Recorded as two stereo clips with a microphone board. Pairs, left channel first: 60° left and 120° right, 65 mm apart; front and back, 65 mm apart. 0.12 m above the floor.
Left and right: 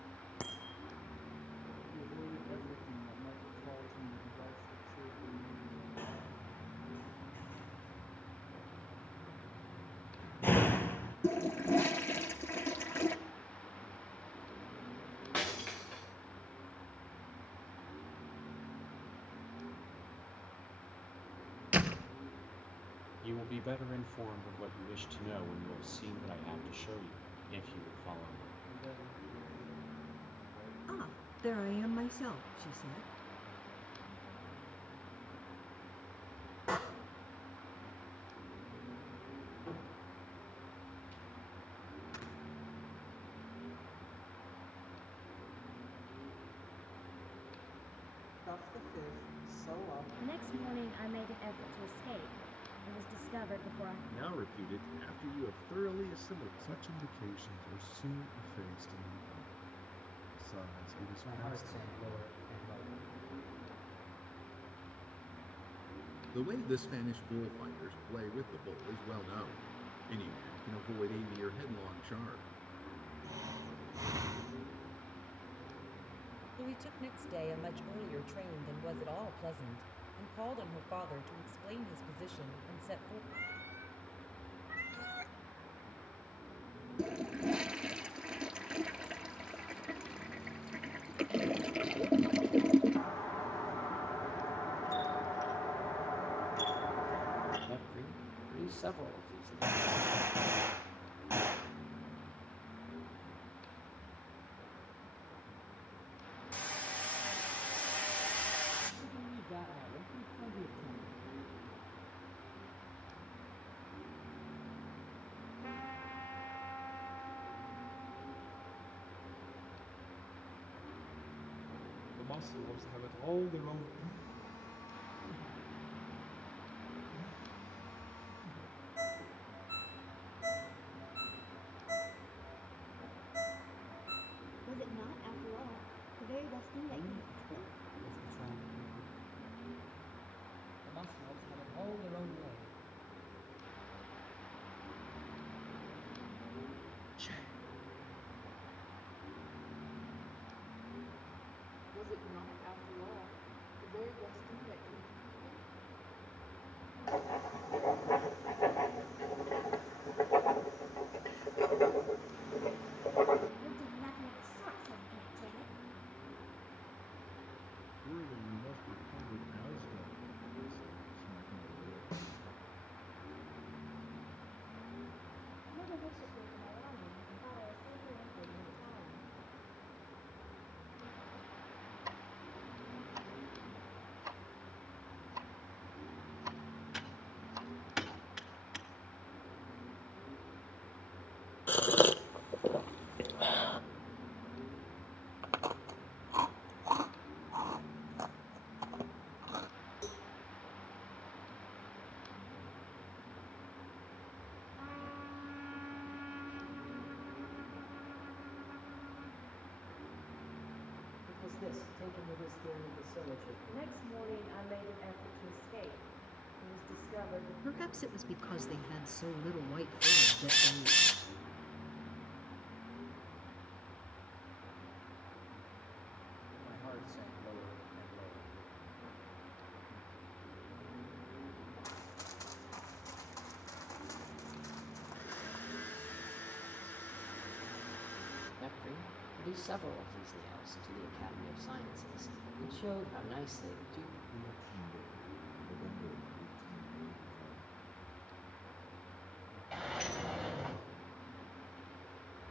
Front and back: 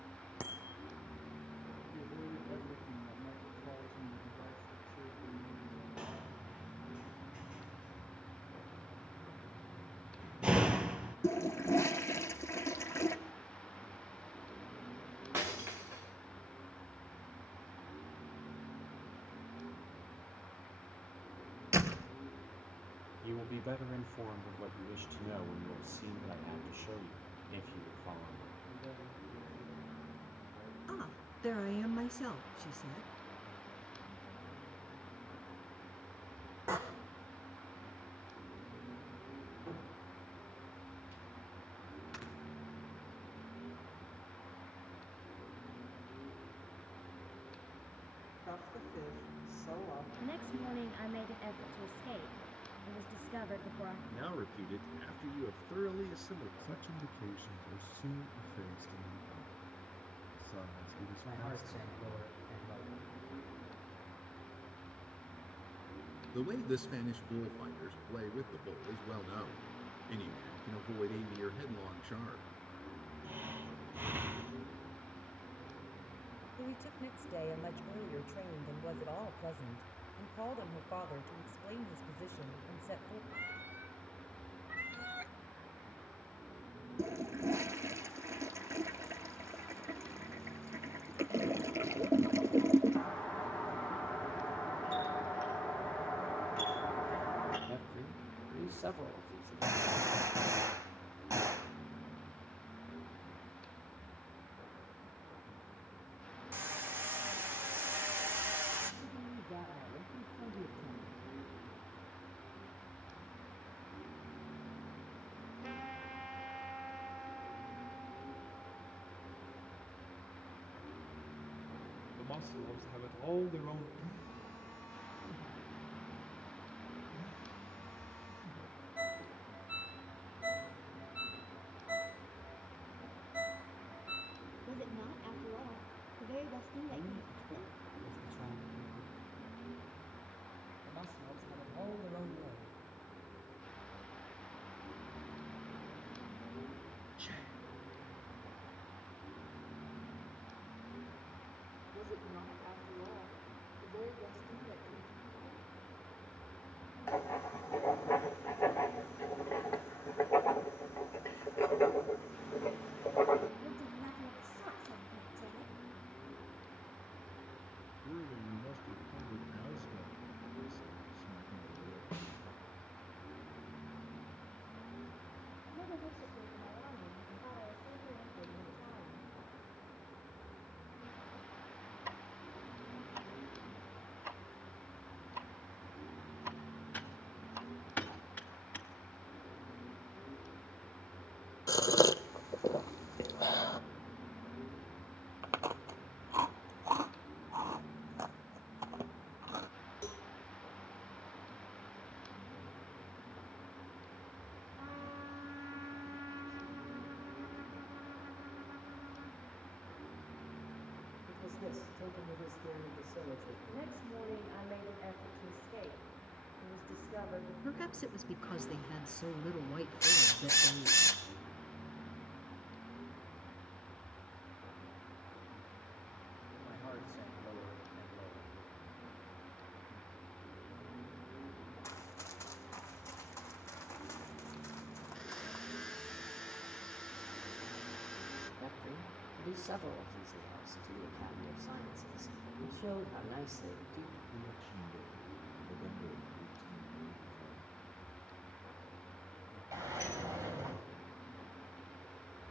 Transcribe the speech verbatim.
Avoid everything that might cause me to doubt the truth and meaning of life. You will be better informed of what you wish to know when you have seen what I have to show you, if you will follow me. Ah, there I am myself, she said. Cuff the fifth, sew up. The next morning I made an effort to escape. It was discovered before I... Now repeat it after you have thoroughly assimilated. Such indications are soon effaced in the mind. Besides, it is my heart sank lower and lower. The way the Spanish bullfighters play with the bull is well known. Any man can avoid a mere headlong charge. We took next day a much earlier train than was at all pleasant, and called on her father to explain his position and set forth. Several of these things. Leave that letter. We've plenty of time. The Muslims have it all their own. Was it not, after all, the very best thing that could... Yes, that's right. The Muslims have it all their own way. Che. Was it not, after all, the very best thing that could... Surely you must have conquered Asgard, he said, smacking her lips. I never worshipped there for my longing and thought I was safely anchored near the tower. Was this, taken with his theory of the syllogism? The next morning I made an effort to escape. It was discovered... Perhaps it was because they had so little white fur that they... My heart sank lower and lower. Neptune produced several of these nails to the Academy of Sciences and showed how nicely they would do. Election Day, November eighteen eighty-five.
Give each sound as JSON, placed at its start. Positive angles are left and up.
{"t": 0.4, "sound": "a bicycle bell", "azimuth_deg": 120, "distance_m": 3.0}
{"t": 1.9, "sound": "a man speaking", "azimuth_deg": 70, "distance_m": 5.0}
{"t": 6.0, "sound": "a door slam", "azimuth_deg": 110, "distance_m": 1.6}
{"t": 11.2, "sound": "a toilet flushing", "azimuth_deg": 25, "distance_m": 1.8}
{"t": 15.3, "sound": "breaking glass", "azimuth_deg": 130, "distance_m": 8.5}
{"t": 21.7, "sound": "a door slam", "azimuth_deg": -175, "distance_m": 1.7}
{"t": 23.2, "sound": "a man speaking", "azimuth_deg": 135, "distance_m": 3.0}
{"t": 28.7, "sound": "a man speaking", "azimuth_deg": 115, "distance_m": 7.0}
{"t": 30.9, "sound": "a woman speaking", "azimuth_deg": 60, "distance_m": 1.6}
{"t": 36.7, "sound": "a door slam", "azimuth_deg": 135, "distance_m": 4.5}
{"t": 39.7, "sound": "a cupboard door", "azimuth_deg": 120, "distance_m": 9.0}
{"t": 42.1, "sound": "snoring", "azimuth_deg": 85, "distance_m": 6.0}
{"t": 48.5, "sound": "a woman speaking", "azimuth_deg": 45, "distance_m": 5.5}
{"t": 50.2, "sound": "a woman speaking", "azimuth_deg": -140, "distance_m": 1.8}
{"t": 54.1, "sound": "a man speaking", "azimuth_deg": 105, "distance_m": 1.2}
{"t": 56.6, "sound": "a man speaking", "azimuth_deg": 20, "distance_m": 1.4}
{"t": 61.2, "sound": "a man speaking", "azimuth_deg": 85, "distance_m": 6.5}
{"t": 66.3, "sound": "a man speaking", "azimuth_deg": -130, "distance_m": 1.5}
{"t": 73.2, "sound": "breathing", "azimuth_deg": -130, "distance_m": 0.9}
{"t": 76.6, "sound": "a woman speaking", "azimuth_deg": -35, "distance_m": 2.0}
{"t": 83.3, "sound": "a cat meowing", "azimuth_deg": -140, "distance_m": 0.9}
{"t": 87.0, "sound": "a toilet flushing", "azimuth_deg": 170, "distance_m": 1.0}
{"t": 93.0, "sound": "a doorbell", "azimuth_deg": 75, "distance_m": 7.5}
{"t": 97.7, "sound": "a man speaking", "azimuth_deg": 125, "distance_m": 3.0}
{"t": 99.6, "sound": "a gunshot", "azimuth_deg": -160, "distance_m": 2.5}
{"t": 106.5, "sound": "hammering", "azimuth_deg": 125, "distance_m": 2.0}
{"t": 109.0, "sound": "a man speaking", "azimuth_deg": 145, "distance_m": 4.0}
{"t": 115.6, "sound": "a trumpet", "azimuth_deg": 100, "distance_m": 2.5}
{"t": 122.2, "sound": "a man speaking", "azimuth_deg": 45, "distance_m": 3.0}
{"t": 124.0, "sound": "a phone buzzing", "azimuth_deg": 70, "distance_m": 6.5}
{"t": 129.0, "sound": "a ringtone", "azimuth_deg": -125, "distance_m": 1.1}
{"t": 134.7, "sound": "a woman speaking", "azimuth_deg": 120, "distance_m": 2.5}
{"t": 136.9, "sound": "a man speaking", "azimuth_deg": 115, "distance_m": 3.0}
{"t": 140.9, "sound": "a man speaking", "azimuth_deg": 165, "distance_m": 4.0}
{"t": 147.2, "sound": "whispering", "azimuth_deg": 135, "distance_m": 1.5}
{"t": 151.9, "sound": "a woman speaking", "azimuth_deg": 145, "distance_m": 7.0}
{"t": 157.1, "sound": "writing", "azimuth_deg": 45, "distance_m": 2.0}
{"t": 163.6, "sound": "a woman speaking", "azimuth_deg": 140, "distance_m": 7.5}
{"t": 168.0, "sound": "a man speaking", "azimuth_deg": 80, "distance_m": 1.2}
{"t": 172.1, "sound": "a snare drum", "azimuth_deg": 60, "distance_m": 6.5}
{"t": 175.7, "sound": "a woman speaking", "azimuth_deg": 60, "distance_m": 4.5}
{"t": 182.1, "sound": "ticking", "azimuth_deg": -140, "distance_m": 1.7}
{"t": 186.9, "sound": "typing on a keyboard", "azimuth_deg": -40, "distance_m": 2.0}
{"t": 191.7, "sound": "a gasp", "azimuth_deg": 5, "distance_m": 0.7}
{"t": 195.4, "sound": "chewing", "azimuth_deg": -150, "distance_m": 0.6}
{"t": 200.0, "sound": "a cowbell", "azimuth_deg": 40, "distance_m": 2.5}
{"t": 204.8, "sound": "a trumpet", "azimuth_deg": 170, "distance_m": 4.0}
{"t": 211.3, "sound": "a man speaking", "azimuth_deg": 135, "distance_m": 7.5}
{"t": 213.7, "sound": "a woman speaking", "azimuth_deg": 120, "distance_m": 7.5}
{"t": 217.6, "sound": "a woman speaking", "azimuth_deg": 25, "distance_m": 1.1}
{"t": 220.0, "sound": "a drill", "azimuth_deg": -5, "distance_m": 1.8}
{"t": 226.6, "sound": "a man speaking", "azimuth_deg": 50, "distance_m": 6.0}
{"t": 231.8, "sound": "running footsteps", "azimuth_deg": 40, "distance_m": 3.0}
{"t": 235.0, "sound": "a blender", "azimuth_deg": 65, "distance_m": 1.2}
{"t": 238.6, "sound": "a man speaking", "azimuth_deg": 145, "distance_m": 5.0}
{"t": 244.3, "sound": "a man speaking", "azimuth_deg": 90, "distance_m": 3.0}
{"t": 249.7, "sound": "a sliding door", "azimuth_deg": 145, "distance_m": 9.0}